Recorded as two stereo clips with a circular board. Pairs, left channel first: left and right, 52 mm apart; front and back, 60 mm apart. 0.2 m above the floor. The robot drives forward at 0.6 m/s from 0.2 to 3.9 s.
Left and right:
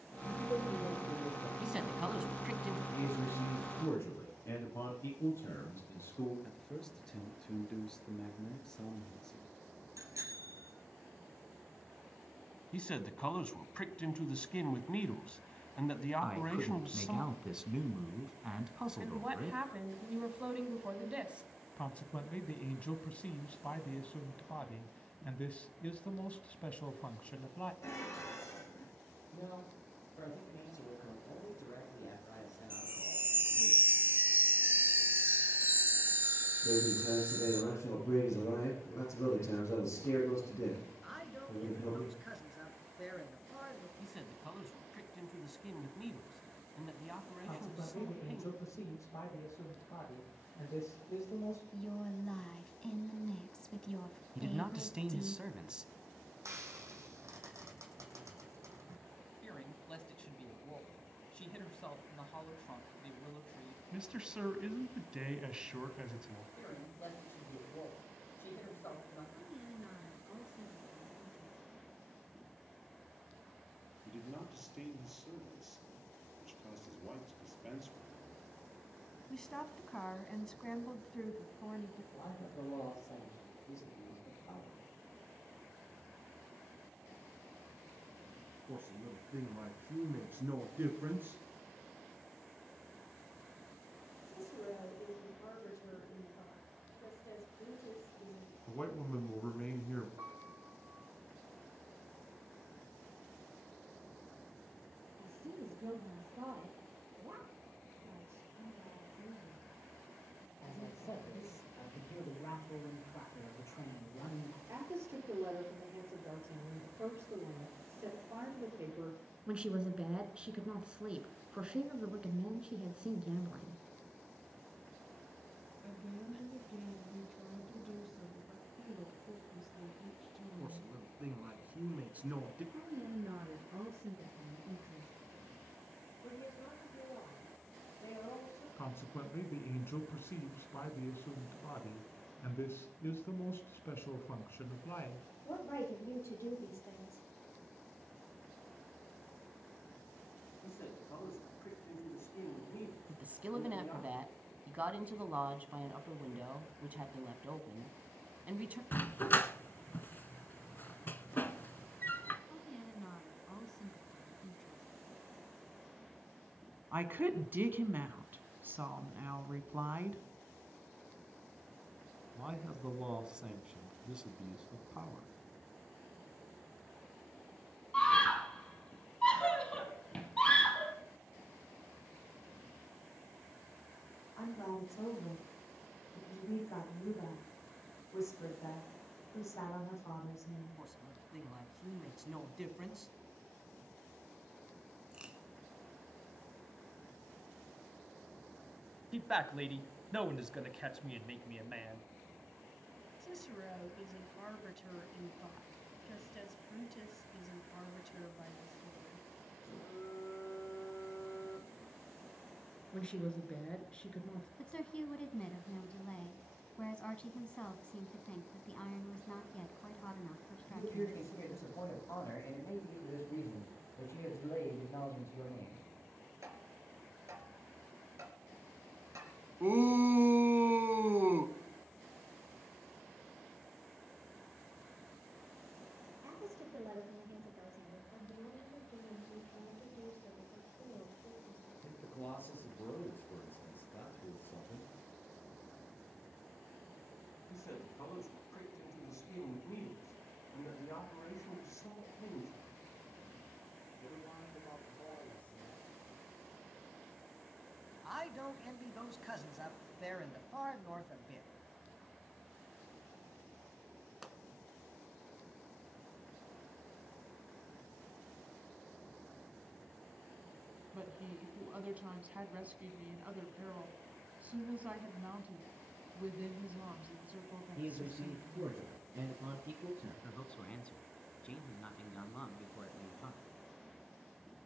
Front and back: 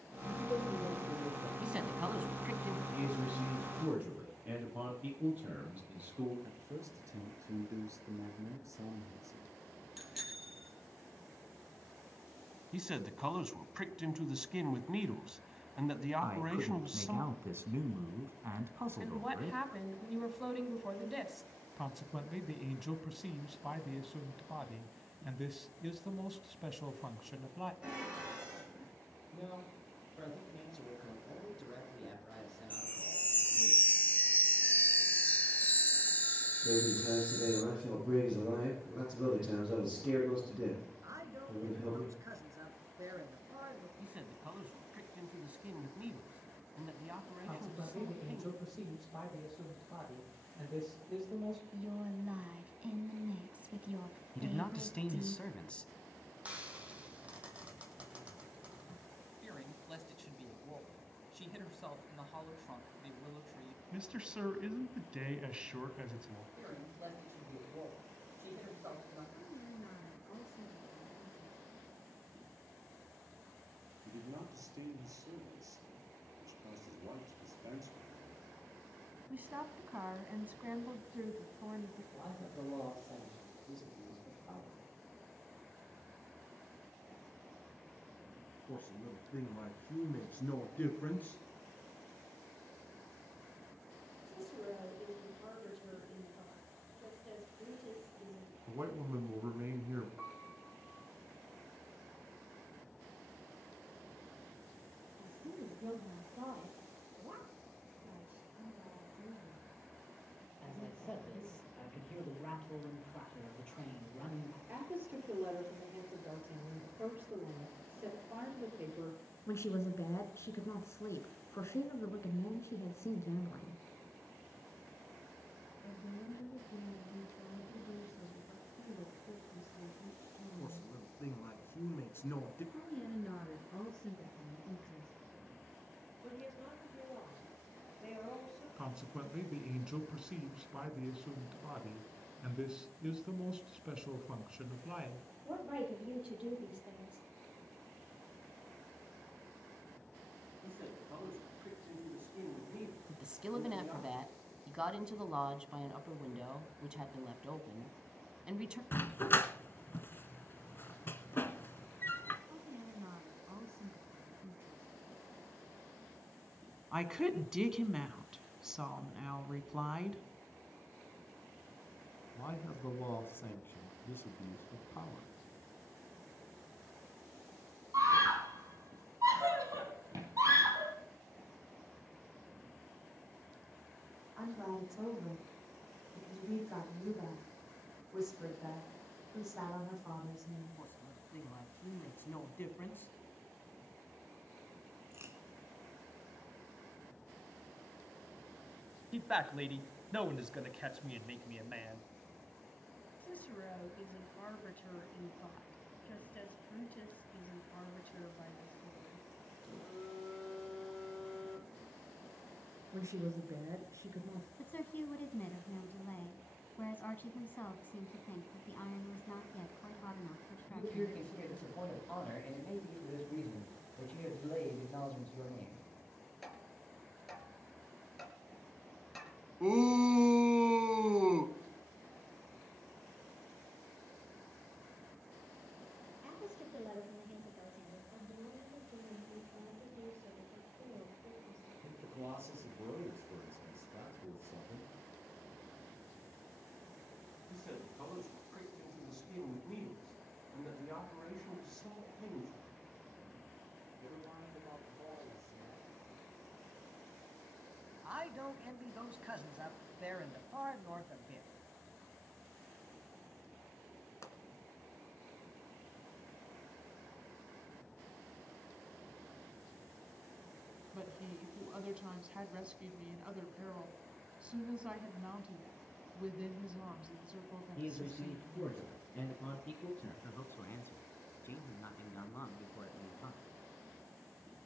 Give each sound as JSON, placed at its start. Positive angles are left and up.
{"t": 0.2, "sound": "a man speaking", "azimuth_deg": 50, "distance_m": 7.0}
{"t": 1.6, "sound": "a man speaking", "azimuth_deg": -135, "distance_m": 1.5}
{"t": 2.9, "sound": "a man speaking", "azimuth_deg": 115, "distance_m": 7.5}
{"t": 6.4, "sound": "a man speaking", "azimuth_deg": 165, "distance_m": 3.0}
{"t": 10.0, "sound": "a bicycle bell", "azimuth_deg": -95, "distance_m": 4.0}
{"t": 12.7, "sound": "a man speaking", "azimuth_deg": 120, "distance_m": 1.1}
{"t": 16.2, "sound": "a man speaking", "azimuth_deg": -165, "distance_m": 1.6}
{"t": 19.0, "sound": "a woman speaking", "azimuth_deg": -95, "distance_m": 1.7}
{"t": 21.8, "sound": "a man speaking", "azimuth_deg": 95, "distance_m": 1.3}
{"t": 27.8, "sound": "dishes clattering", "azimuth_deg": 105, "distance_m": 7.0}
{"t": 29.3, "sound": "a man speaking", "azimuth_deg": 80, "distance_m": 9.0}
{"t": 32.7, "sound": "a chime", "azimuth_deg": -55, "distance_m": 1.6}
{"t": 36.6, "sound": "a man speaking", "azimuth_deg": 100, "distance_m": 9.5}
{"t": 41.0, "sound": "a man speaking", "azimuth_deg": 180, "distance_m": 2.0}
{"t": 44.0, "sound": "a man speaking", "azimuth_deg": 180, "distance_m": 1.1}
{"t": 47.4, "sound": "a man speaking", "azimuth_deg": 95, "distance_m": 9.5}
{"t": 51.7, "sound": "a woman speaking", "azimuth_deg": 150, "distance_m": 1.1}
{"t": 54.4, "sound": "a man speaking", "azimuth_deg": -45, "distance_m": 1.0}
{"t": 56.5, "sound": "frying", "azimuth_deg": -115, "distance_m": 3.5}
{"t": 59.4, "sound": "a man speaking", "azimuth_deg": 90, "distance_m": 1.6}
{"t": 63.9, "sound": "a man speaking", "azimuth_deg": -135, "distance_m": 1.3}
{"t": 66.6, "sound": "a man speaking", "azimuth_deg": 130, "distance_m": 8.5}
{"t": 69.3, "sound": "a woman speaking", "azimuth_deg": -20, "distance_m": 3.5}
{"t": 74.0, "sound": "a man speaking", "azimuth_deg": -175, "distance_m": 4.0}
{"t": 79.3, "sound": "a woman speaking", "azimuth_deg": 160, "distance_m": 1.3}
{"t": 82.1, "sound": "a man speaking", "azimuth_deg": 85, "distance_m": 8.5}
{"t": 88.7, "sound": "a man speaking", "azimuth_deg": -55, "distance_m": 2.5}
{"t": 94.3, "sound": "a woman speaking", "azimuth_deg": 90, "distance_m": 6.5}
{"t": 98.7, "sound": "a man speaking", "azimuth_deg": 150, "distance_m": 2.0}
{"t": 100.2, "sound": "a piano", "azimuth_deg": -105, "distance_m": 6.0}
{"t": 105.2, "sound": "a woman speaking", "azimuth_deg": -125, "distance_m": 4.5}
{"t": 108.5, "sound": "a woman speaking", "azimuth_deg": 80, "distance_m": 6.5}
{"t": 110.6, "sound": "a man speaking", "azimuth_deg": 70, "distance_m": 5.5}
{"t": 114.7, "sound": "a woman speaking", "azimuth_deg": -125, "distance_m": 5.0}
{"t": 119.5, "sound": "a woman speaking", "azimuth_deg": -25, "distance_m": 2.5}
{"t": 125.8, "sound": "a woman speaking", "azimuth_deg": -15, "distance_m": 2.5}
{"t": 130.6, "sound": "a man speaking", "azimuth_deg": -40, "distance_m": 2.0}
{"t": 132.7, "sound": "a woman speaking", "azimuth_deg": -75, "distance_m": 2.5}
{"t": 136.2, "sound": "a woman speaking", "azimuth_deg": 90, "distance_m": 6.0}
{"t": 138.8, "sound": "a man speaking", "azimuth_deg": 105, "distance_m": 2.5}
{"t": 145.4, "sound": "a woman speaking", "azimuth_deg": 110, "distance_m": 7.0}
{"t": 150.6, "sound": "a man speaking", "azimuth_deg": 120, "distance_m": 10.0}
{"t": 153.1, "sound": "a woman speaking", "azimuth_deg": -120, "distance_m": 1.5}
{"t": 158.9, "sound": "a dog barking", "azimuth_deg": 45, "distance_m": 1.0}
{"t": 162.5, "sound": "a woman speaking", "azimuth_deg": 165, "distance_m": 1.9}
{"t": 166.9, "sound": "a woman speaking", "azimuth_deg": -105, "distance_m": 1.5}
{"t": 172.3, "sound": "a man speaking", "azimuth_deg": -25, "distance_m": 1.5}
{"t": 177.9, "sound": "a scream", "azimuth_deg": 160, "distance_m": 5.0}
{"t": 184.4, "sound": "a woman speaking", "azimuth_deg": 95, "distance_m": 8.5}
{"t": 190.8, "sound": "a man speaking", "azimuth_deg": -10, "distance_m": 1.7}
{"t": 195.1, "sound": "a crack", "azimuth_deg": -160, "distance_m": 2.0}
{"t": 199.1, "sound": "a man speaking", "azimuth_deg": -135, "distance_m": 1.0}
{"t": 203.2, "sound": "a woman speaking", "azimuth_deg": 5, "distance_m": 1.4}
{"t": 209.6, "sound": "a phone buzzing", "azimuth_deg": 85, "distance_m": 5.0}
{"t": 212.9, "sound": "a woman speaking", "azimuth_deg": 160, "distance_m": 2.5}
{"t": 214.6, "sound": "a woman speaking", "azimuth_deg": 35, "distance_m": 1.3}
{"t": 220.7, "sound": "a man speaking", "azimuth_deg": 70, "distance_m": 6.5}
{"t": 226.4, "sound": "tapping", "azimuth_deg": -85, "distance_m": 4.0}
{"t": 229.6, "sound": "a shout", "azimuth_deg": -115, "distance_m": 1.4}
{"t": 236.2, "sound": "a woman speaking", "azimuth_deg": -105, "distance_m": 6.0}
{"t": 238.1, "sound": "a woman speaking", "azimuth_deg": 140, "distance_m": 6.5}
{"t": 241.8, "sound": "a man speaking", "azimuth_deg": 135, "distance_m": 4.5}
{"t": 247.5, "sound": "a man speaking", "azimuth_deg": 85, "distance_m": 8.0}
{"t": 254.0, "sound": "a man speaking", "azimuth_deg": 150, "distance_m": 5.5}
{"t": 258.0, "sound": "a man speaking", "azimuth_deg": -170, "distance_m": 1.2}
{"t": 264.2, "sound": "a pop", "azimuth_deg": -5, "distance_m": 1.7}
{"t": 270.9, "sound": "a woman speaking", "azimuth_deg": -125, "distance_m": 1.7}
{"t": 277.8, "sound": "a man speaking", "azimuth_deg": -65, "distance_m": 3.0}
{"t": 280.2, "sound": "a man speaking", "azimuth_deg": 25, "distance_m": 1.6}